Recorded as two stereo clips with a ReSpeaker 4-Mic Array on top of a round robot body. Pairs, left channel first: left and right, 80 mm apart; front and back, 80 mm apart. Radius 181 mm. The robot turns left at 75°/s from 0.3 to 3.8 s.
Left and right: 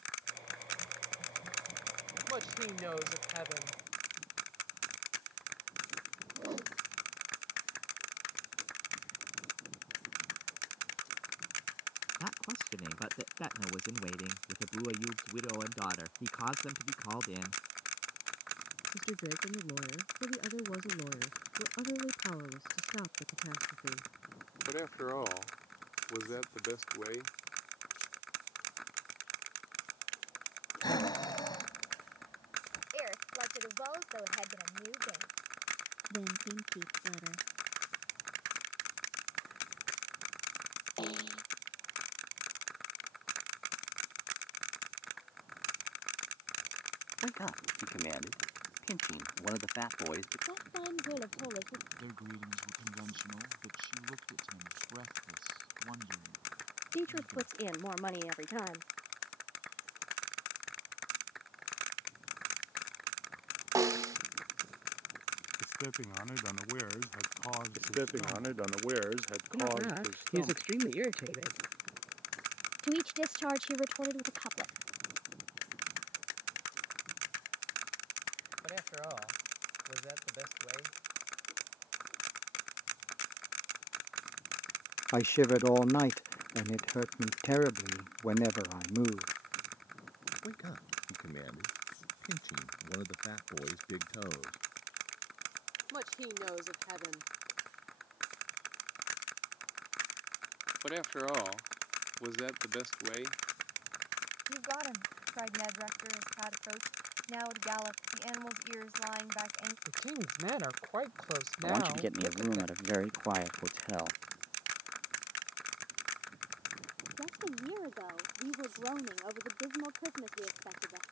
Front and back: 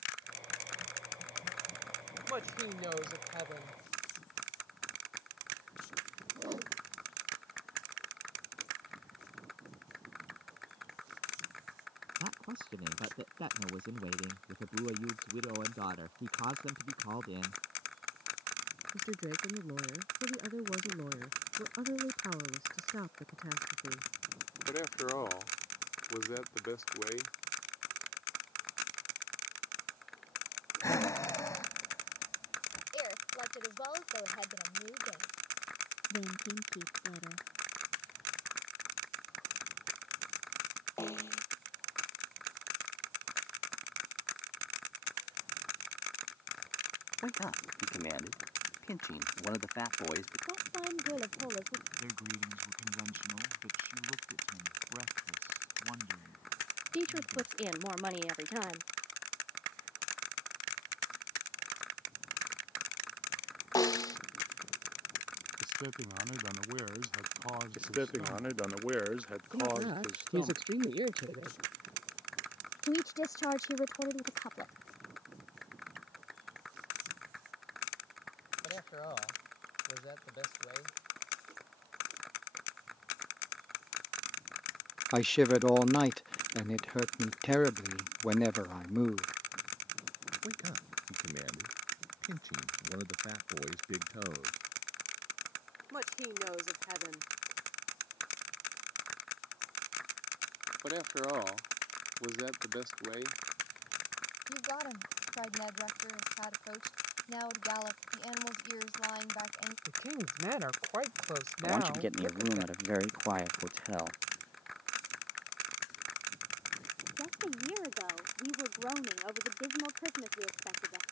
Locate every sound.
2.3 s a woman speaking: 110° right; by 3.8 s 135° left
6.3 s a whoosh: 135° right
12.2 s a man speaking: 170° left
18.9 s a woman speaking: 135° left
24.7 s a man speaking: 45° left
30.8 s breathing: 55° left
32.9 s a woman speaking: 30° right
36.1 s a woman speaking: 5° right
41.0 s a snare drum: 60° left
47.2 s a man speaking: 45° left
50.5 s a woman speaking: 115° left
52.0 s a man speaking: 115° right
56.9 s a woman speaking: 120° left
63.8 s a snare drum: 40° right
65.6 s a man speaking: 155° left
67.8 s a man speaking: 120° right
69.5 s a woman speaking: 160° right
72.8 s a woman speaking: 10° right
78.6 s a man speaking: 30° right
85.1 s a man speaking: 85° left
90.4 s a man speaking: 135° left
95.9 s a woman speaking: 130° right
100.8 s a man speaking: straight behind
104.5 s a woman speaking: 30° right
109.9 s a woman speaking: 130° right
111.6 s a man speaking: 135° right
117.2 s a woman speaking: 110° right